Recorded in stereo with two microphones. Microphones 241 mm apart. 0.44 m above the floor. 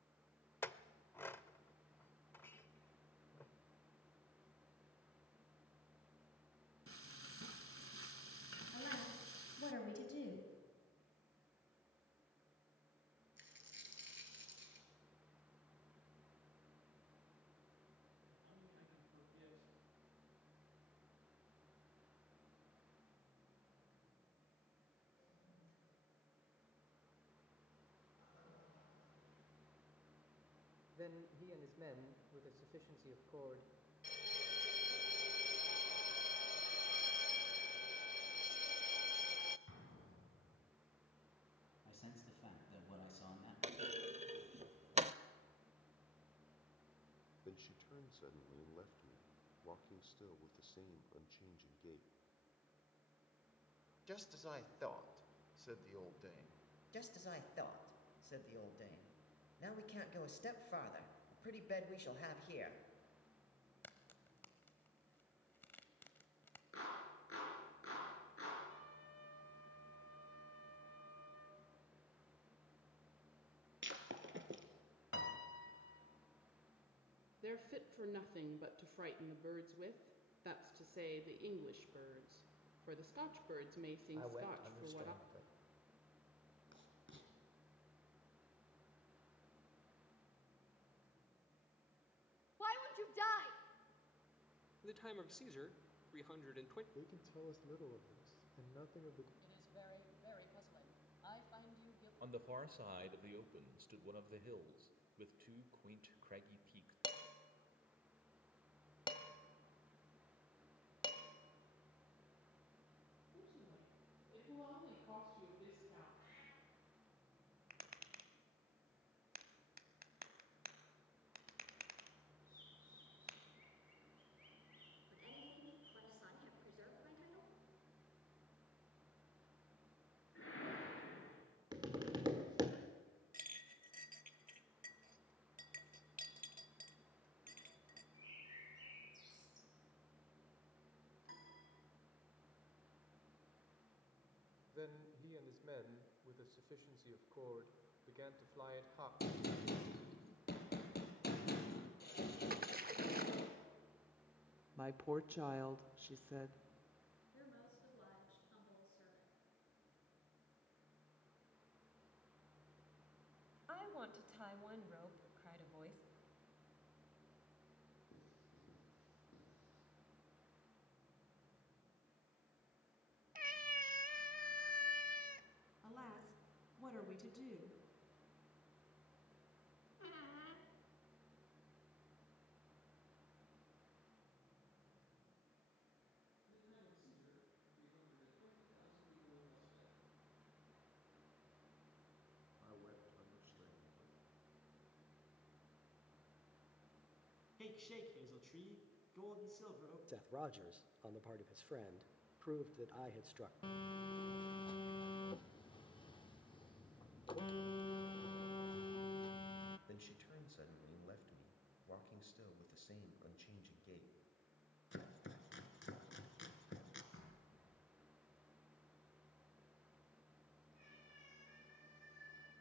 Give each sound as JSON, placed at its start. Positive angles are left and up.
{"t": 0.6, "sound": "a clink", "side_deg": 10, "distance_m": 0.6}
{"t": 6.9, "sound": "frying", "side_deg": -75, "distance_m": 0.8}
{"t": 8.7, "sound": "a woman speaking", "side_deg": 60, "distance_m": 3.0}
{"t": 13.4, "sound": "a dropped coin", "side_deg": -55, "distance_m": 2.5}
{"t": 18.3, "sound": "a man speaking", "side_deg": -65, "distance_m": 3.0}
{"t": 25.2, "sound": "a toilet flushing", "side_deg": 40, "distance_m": 8.0}
{"t": 31.0, "sound": "a man speaking", "side_deg": -15, "distance_m": 1.2}
{"t": 34.0, "sound": "a bell", "side_deg": 40, "distance_m": 0.5}
{"t": 39.7, "sound": "an explosion", "side_deg": 70, "distance_m": 5.0}
{"t": 41.9, "sound": "a man speaking", "side_deg": 25, "distance_m": 4.0}
{"t": 43.6, "sound": "a clunk", "side_deg": -30, "distance_m": 0.5}
{"t": 47.5, "sound": "a man speaking", "side_deg": 20, "distance_m": 0.9}
{"t": 54.1, "sound": "a man speaking", "side_deg": 0, "distance_m": 1.5}
{"t": 56.9, "sound": "a man speaking", "side_deg": 50, "distance_m": 1.8}
{"t": 63.8, "sound": "a crack", "side_deg": 10, "distance_m": 0.9}
{"t": 66.7, "sound": "a clap", "side_deg": 80, "distance_m": 6.5}
{"t": 68.7, "sound": "a trumpet", "side_deg": 70, "distance_m": 7.5}
{"t": 73.8, "sound": "breaking glass", "side_deg": -60, "distance_m": 1.7}
{"t": 75.1, "sound": "a piano", "side_deg": 70, "distance_m": 2.0}
{"t": 77.4, "sound": "a woman speaking", "side_deg": -45, "distance_m": 1.0}
{"t": 84.1, "sound": "a man speaking", "side_deg": -20, "distance_m": 1.8}
{"t": 86.7, "sound": "writing", "side_deg": -60, "distance_m": 3.0}
{"t": 92.6, "sound": "a shout", "side_deg": 10, "distance_m": 1.1}
{"t": 94.8, "sound": "a man speaking", "side_deg": 0, "distance_m": 1.0}
{"t": 97.0, "sound": "a man speaking", "side_deg": 20, "distance_m": 1.0}
{"t": 99.4, "sound": "a woman speaking", "side_deg": 20, "distance_m": 2.0}
{"t": 102.2, "sound": "a man speaking", "side_deg": -40, "distance_m": 1.2}
{"t": 107.0, "sound": "dishes clattering", "side_deg": 20, "distance_m": 1.7}
{"t": 113.3, "sound": "a woman speaking", "side_deg": 20, "distance_m": 8.5}
{"t": 116.2, "sound": "a cat meowing", "side_deg": 45, "distance_m": 8.5}
{"t": 117.7, "sound": "tapping", "side_deg": -40, "distance_m": 1.2}
{"t": 122.5, "sound": "a bird", "side_deg": 40, "distance_m": 7.5}
{"t": 125.1, "sound": "a woman speaking", "side_deg": -80, "distance_m": 5.5}
{"t": 130.3, "sound": "a whoosh", "side_deg": 70, "distance_m": 5.0}
{"t": 131.7, "sound": "tapping", "side_deg": -20, "distance_m": 1.5}
{"t": 133.3, "sound": "a clink", "side_deg": -35, "distance_m": 1.0}
{"t": 138.1, "sound": "a bird", "side_deg": -20, "distance_m": 6.5}
{"t": 141.2, "sound": "a piano", "side_deg": -70, "distance_m": 4.0}
{"t": 144.7, "sound": "a man speaking", "side_deg": -20, "distance_m": 1.4}
{"t": 149.2, "sound": "a gunshot", "side_deg": 45, "distance_m": 2.5}
{"t": 152.5, "sound": "a splash", "side_deg": -45, "distance_m": 0.5}
{"t": 154.8, "sound": "a woman speaking", "side_deg": -10, "distance_m": 0.7}
{"t": 157.3, "sound": "a woman speaking", "side_deg": 80, "distance_m": 6.0}
{"t": 163.7, "sound": "a woman speaking", "side_deg": -5, "distance_m": 2.0}
{"t": 168.1, "sound": "writing", "side_deg": 80, "distance_m": 8.0}
{"t": 173.3, "sound": "a cat meowing", "side_deg": -40, "distance_m": 0.6}
{"t": 175.8, "sound": "a woman speaking", "side_deg": 0, "distance_m": 3.5}
{"t": 180.0, "sound": "a squeak", "side_deg": 80, "distance_m": 1.3}
{"t": 186.5, "sound": "a man speaking", "side_deg": 65, "distance_m": 7.0}
{"t": 192.6, "sound": "a man speaking", "side_deg": -10, "distance_m": 4.0}
{"t": 197.6, "sound": "a man speaking", "side_deg": 0, "distance_m": 4.0}
{"t": 200.1, "sound": "a man speaking", "side_deg": -5, "distance_m": 0.9}
{"t": 203.6, "sound": "a phone buzzing", "side_deg": 20, "distance_m": 0.5}
{"t": 209.9, "sound": "a man speaking", "side_deg": 60, "distance_m": 1.9}
{"t": 214.9, "sound": "chopping", "side_deg": 60, "distance_m": 1.6}
{"t": 217.1, "sound": "knocking", "side_deg": 75, "distance_m": 4.5}
{"t": 220.7, "sound": "a cat meowing", "side_deg": 55, "distance_m": 9.0}